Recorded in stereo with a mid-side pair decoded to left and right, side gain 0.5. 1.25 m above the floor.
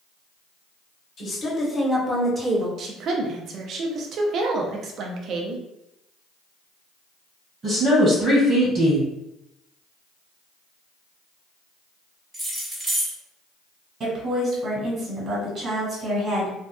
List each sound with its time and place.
1.2 s a woman speaking: 45° left, 1.5 m; by 2.7 s 45° right, 1.3 m
2.8 s a woman speaking: 60° right, 0.6 m
7.6 s a woman speaking: 40° right, 1.7 m
12.3 s keys jangling: 25° right, 1.3 m
14.0 s a woman speaking: 40° right, 1.6 m